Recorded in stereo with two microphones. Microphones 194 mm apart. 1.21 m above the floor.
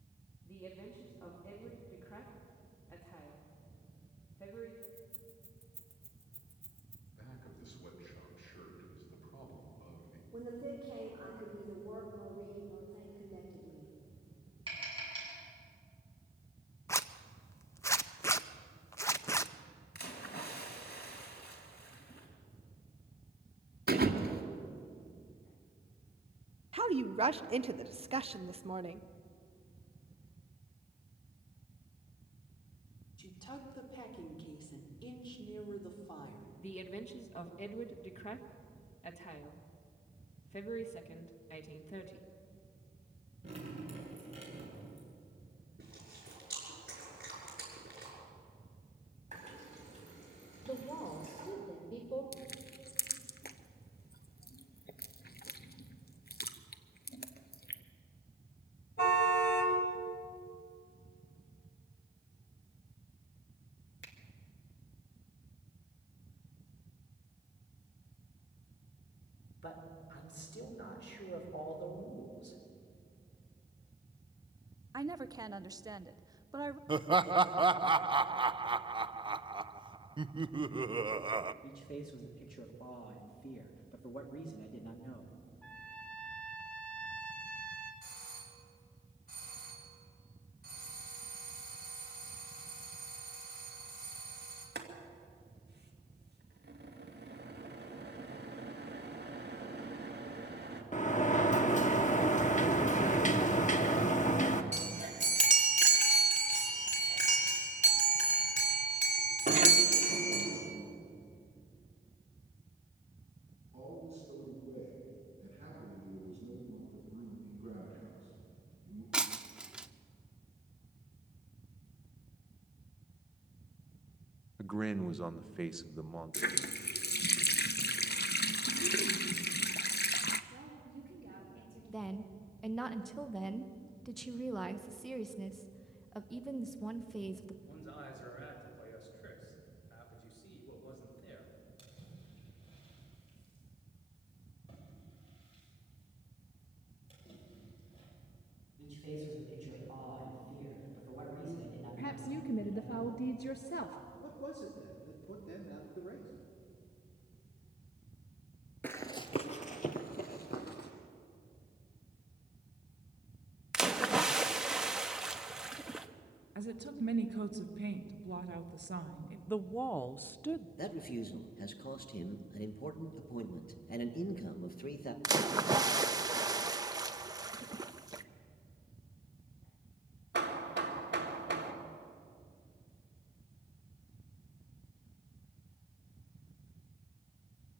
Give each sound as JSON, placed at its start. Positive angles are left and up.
{"t": 0.5, "sound": "a woman speaking", "side_deg": 15, "distance_m": 2.5}
{"t": 4.8, "sound": "keys jangling", "side_deg": -35, "distance_m": 2.0}
{"t": 7.1, "sound": "a man speaking", "side_deg": 75, "distance_m": 5.0}
{"t": 10.3, "sound": "a woman speaking", "side_deg": -25, "distance_m": 4.0}
{"t": 14.7, "sound": "tapping", "side_deg": -25, "distance_m": 8.0}
{"t": 16.9, "sound": "a zipper", "side_deg": 15, "distance_m": 0.6}
{"t": 19.9, "sound": "a splash", "side_deg": 60, "distance_m": 3.5}
{"t": 23.9, "sound": "a thud", "side_deg": -60, "distance_m": 1.8}
{"t": 26.7, "sound": "a woman speaking", "side_deg": -30, "distance_m": 0.7}
{"t": 33.2, "sound": "a woman speaking", "side_deg": 25, "distance_m": 2.5}
{"t": 36.6, "sound": "a woman speaking", "side_deg": 35, "distance_m": 1.4}
{"t": 43.4, "sound": "dripping", "side_deg": -35, "distance_m": 6.5}
{"t": 45.8, "sound": "chewing", "side_deg": -55, "distance_m": 6.0}
{"t": 49.3, "sound": "a running tap", "side_deg": -35, "distance_m": 6.0}
{"t": 50.6, "sound": "a woman speaking", "side_deg": 25, "distance_m": 2.0}
{"t": 52.3, "sound": "crushing", "side_deg": 55, "distance_m": 0.8}
{"t": 59.0, "sound": "a car horn", "side_deg": 60, "distance_m": 3.5}
{"t": 64.0, "sound": "a finger snap", "side_deg": 75, "distance_m": 1.9}
{"t": 69.6, "sound": "a man speaking", "side_deg": 70, "distance_m": 4.0}
{"t": 74.9, "sound": "a woman speaking", "side_deg": -20, "distance_m": 0.6}
{"t": 76.9, "sound": "laughter", "side_deg": -25, "distance_m": 0.5}
{"t": 81.6, "sound": "a man speaking", "side_deg": 50, "distance_m": 1.7}
{"t": 85.6, "sound": "a trumpet", "side_deg": 5, "distance_m": 1.7}
{"t": 88.0, "sound": "a doorbell", "side_deg": -55, "distance_m": 5.0}
{"t": 94.8, "sound": "boiling", "side_deg": -60, "distance_m": 2.0}
{"t": 100.9, "sound": "a sliding door", "side_deg": 40, "distance_m": 1.0}
{"t": 104.7, "sound": "a chime", "side_deg": -40, "distance_m": 3.5}
{"t": 113.7, "sound": "a man speaking", "side_deg": -30, "distance_m": 9.0}
{"t": 119.1, "sound": "breaking glass", "side_deg": -5, "distance_m": 0.7}
{"t": 124.6, "sound": "a man speaking", "side_deg": -5, "distance_m": 0.7}
{"t": 126.3, "sound": "a running tap", "side_deg": 60, "distance_m": 0.6}
{"t": 130.5, "sound": "a woman speaking", "side_deg": -50, "distance_m": 4.0}
{"t": 131.9, "sound": "a woman speaking", "side_deg": 0, "distance_m": 1.0}
{"t": 137.7, "sound": "a man speaking", "side_deg": 80, "distance_m": 5.5}
{"t": 141.8, "sound": "a splash", "side_deg": 30, "distance_m": 6.0}
{"t": 148.8, "sound": "a man speaking", "side_deg": -35, "distance_m": 9.0}
{"t": 152.0, "sound": "a woman speaking", "side_deg": 60, "distance_m": 0.9}
{"t": 154.2, "sound": "a man speaking", "side_deg": 65, "distance_m": 2.0}
{"t": 158.8, "sound": "running footsteps", "side_deg": 10, "distance_m": 1.2}
{"t": 163.7, "sound": "a splash", "side_deg": -5, "distance_m": 1.0}
{"t": 166.6, "sound": "a woman speaking", "side_deg": -65, "distance_m": 1.4}
{"t": 169.5, "sound": "a woman speaking", "side_deg": 10, "distance_m": 0.6}
{"t": 170.8, "sound": "a man speaking", "side_deg": 50, "distance_m": 1.4}
{"t": 175.2, "sound": "a splash", "side_deg": -20, "distance_m": 0.6}
{"t": 180.3, "sound": "hammering", "side_deg": -70, "distance_m": 1.7}